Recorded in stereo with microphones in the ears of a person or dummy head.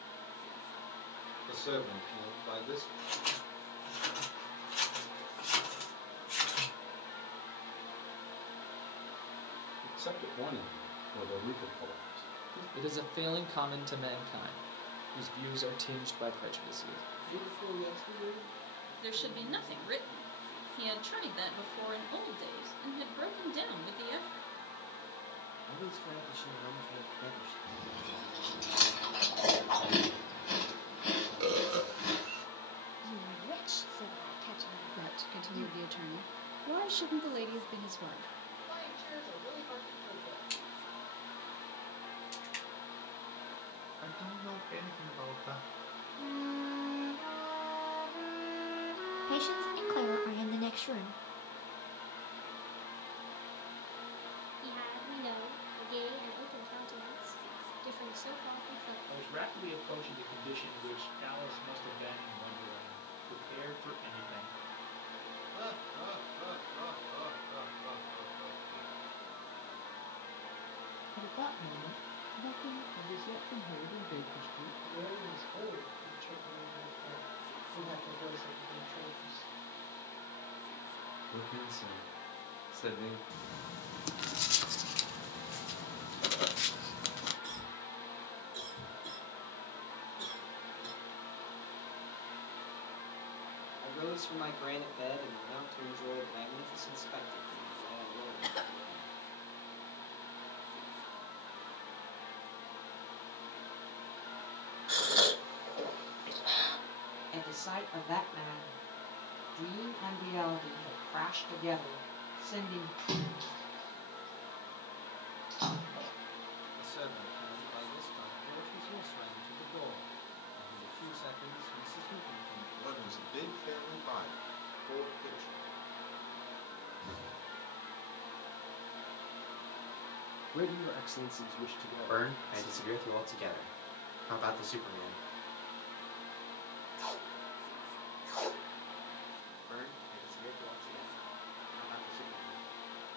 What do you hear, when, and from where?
1.5 s a man speaking: 45° left (ahead or behind), 2 m
3.0 s scissors: 55° left (ahead or behind), 2 m
9.8 s a man speaking: 30° left (ahead or behind), 1.7 m
12.7 s a man speaking: 20° right (ahead or behind), 0.5 m
17.2 s a woman speaking: 70° right (ahead or behind), 1.2 m
19.0 s a woman speaking: 55° right (ahead or behind), 0.7 m
25.7 s a man speaking: 45° left (ahead or behind), 0.7 m
27.7 s chewing: 45° left (ahead or behind), 2.5 m
31.4 s a bird: 85° right, 0.8 m
33.0 s a woman speaking: 25° left (ahead or behind), 0.8 m
35.0 s a woman speaking: 50° right (ahead or behind), 0.5 m
38.7 s a woman speaking: 10° left (ahead or behind), 2 m
40.5 s a crack: 55° left (ahead or behind), 2.5 m
44.0 s a man speaking: 10° right (ahead or behind), 0.8 m
46.2 s a flute: centre (ahead or behind), 0.7 m
49.3 s a woman speaking: 60° left (ahead or behind), 0.8 m
54.6 s a woman speaking: 50° right (ahead or behind), 0.5 m
59.1 s a man speaking: 60° right (ahead or behind), 1.3 m
65.5 s laughter: 20° right (ahead or behind), 2.5 m
71.2 s a woman speaking: 60° left (ahead or behind), 0.7 m
74.8 s a woman speaking: 15° right (ahead or behind), 2.5 m
81.3 s a man speaking: 55° left (ahead or behind), 1.5 m
83.3 s writing: 70° left (ahead or behind), 0.6 m
87.4 s a cough: 50° right (ahead or behind), 1.6 m
93.8 s a man speaking: 45° left (ahead or behind), 1.6 m
98.4 s a cough: 45° left (ahead or behind), 0.7 m
104.9 s a gasp: 20° right (ahead or behind), 2.5 m
107.3 s a woman speaking: 15° left (ahead or behind), 2 m
113.0 s a splash: 25° right (ahead or behind), 0.8 m
116.8 s a man speaking: 65° left (ahead or behind), 1.1 m
122.8 s a man speaking: 80° left, 1.2 m
127.0 s an explosion: 30° right (ahead or behind), 0.8 m
130.5 s a man speaking: 80° left, 0.6 m
132.1 s a man speaking: 75° left (ahead or behind), 1.8 m
137.0 s tape being pulled: 10° left (ahead or behind), 0.5 m
139.7 s a man speaking: 40° left (ahead or behind), 1.7 m